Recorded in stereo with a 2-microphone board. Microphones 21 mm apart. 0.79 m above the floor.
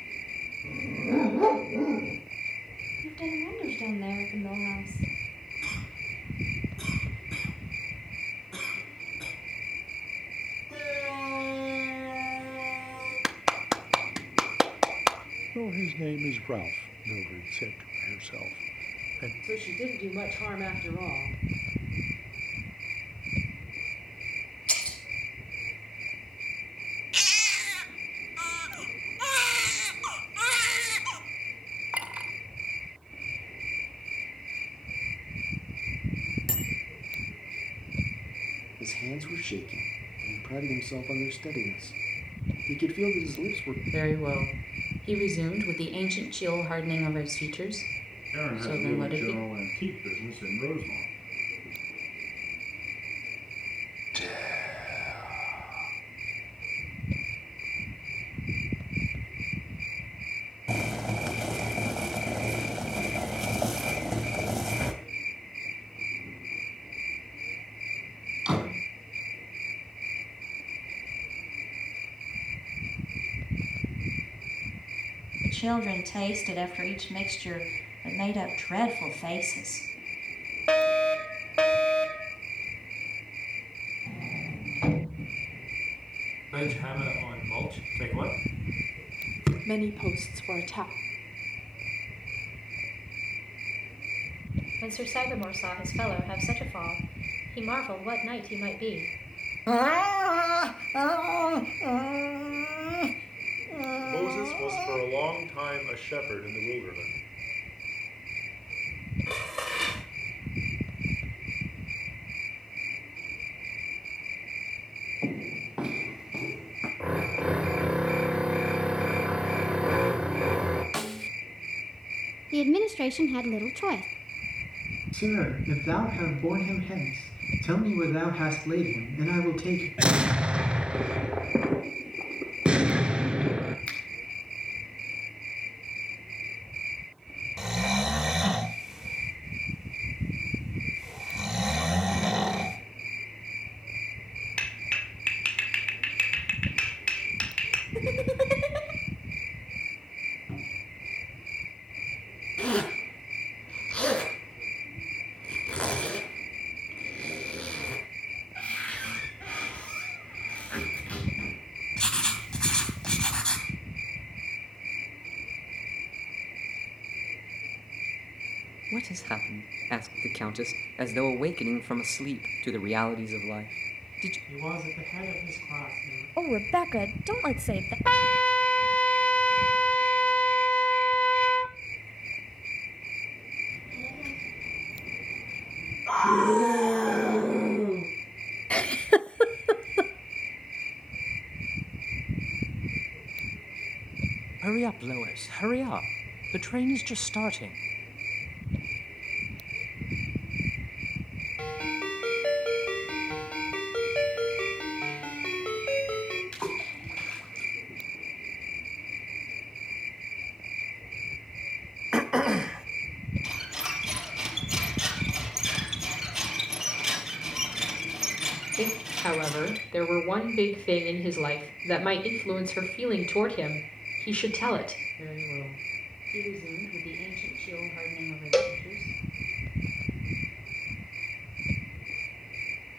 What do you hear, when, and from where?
0.6 s a dog barking: 40° left (ahead or behind), 7 m; by 2.2 s 45° left (ahead or behind), 6.5 m
3.0 s a woman speaking: 65° left (ahead or behind), 5.5 m
5.6 s a cough: 10° left (ahead or behind), 7.5 m
10.7 s a shout: 20° left (ahead or behind), 8.5 m
13.2 s a clap: 20° right (ahead or behind), 0.8 m
15.6 s a man speaking: 55° right (ahead or behind), 0.9 m
19.4 s a woman speaking: 50° left (ahead or behind), 2.5 m
24.7 s breaking glass: 65° left (ahead or behind), 6.5 m
27.1 s a baby crying: 20° right (ahead or behind), 1.5 m
31.9 s a clink: 85° right, 2 m
36.5 s a bicycle bell: 15° left (ahead or behind), 10 m
38.8 s a man speaking: 50° left (ahead or behind), 2 m
43.9 s a woman speaking: 25° left (ahead or behind), 3 m
48.3 s a man speaking: 85° left, 7 m
54.1 s whispering: 65° left (ahead or behind), 6.5 m
60.7 s boiling: 10° right (ahead or behind), 3 m
68.5 s a door slam: 40° right (ahead or behind), 6.5 m
75.5 s a woman speaking: 35° left (ahead or behind), 5.5 m
80.7 s a fire alarm: 45° left (ahead or behind), 2.5 m
84.1 s a sliding door: 70° left (ahead or behind), 2 m
86.5 s hammering: 30° left (ahead or behind), 5.5 m
89.7 s a woman speaking: 40° left (ahead or behind), 2 m
94.8 s a woman speaking: 65° left (ahead or behind), 3.5 m
99.7 s crying: 50° left (ahead or behind), 0.9 m
104.1 s a man speaking: 35° left (ahead or behind), 4 m
109.3 s dishes clattering: centre (ahead or behind), 2.5 m
115.2 s footsteps: 60° right (ahead or behind), 1.6 m; by 116.9 s 15° right (ahead or behind), 3 m
117.0 s a drill: 40° right (ahead or behind), 2.5 m
120.9 s a snare drum: 10° left (ahead or behind), 0.8 m
122.5 s a woman speaking: 5° left (ahead or behind), 0.7 m
125.1 s a man speaking: 60° left (ahead or behind), 7 m
130.0 s an explosion: 55° right (ahead or behind), 1.7 m
133.9 s a finger snap: 75° left (ahead or behind), 5 m
137.6 s snoring: 20° right (ahead or behind), 2 m
144.6 s a clap: 55° left (ahead or behind), 2 m
147.9 s laughter: 5° left (ahead or behind), 4.5 m
150.5 s a cupboard door: 80° left, 4.5 m
152.6 s a zipper: 65° left (ahead or behind), 4.5 m
158.6 s a cupboard door: 80° left, 6 m
162.0 s writing: 35° left (ahead or behind), 2.5 m
168.9 s a man speaking: centre (ahead or behind), 1.3 m
174.5 s a man speaking: centre (ahead or behind), 9 m
176.4 s a woman speaking: 25° right (ahead or behind), 0.8 m
178.1 s a trumpet: 85° left, 0.7 m
183.7 s a child speaking: centre (ahead or behind), 9 m
186.1 s a scream: 35° left (ahead or behind), 8.5 m
188.7 s a giggle: 60° left (ahead or behind), 0.6 m
194.6 s a woman speaking: 30° left (ahead or behind), 0.7 m
201.6 s a ringtone: 80° left, 3 m
206.5 s a splash: 45° left (ahead or behind), 6.5 m
212.1 s throat clearing: 35° right (ahead or behind), 1.1 m
213.4 s a squeak: 25° right (ahead or behind), 3.5 m
218.8 s a woman speaking: 75° left (ahead or behind), 3 m
225.2 s a woman speaking: 70° left (ahead or behind), 3 m
228.5 s a cowbell: 10° left (ahead or behind), 0.9 m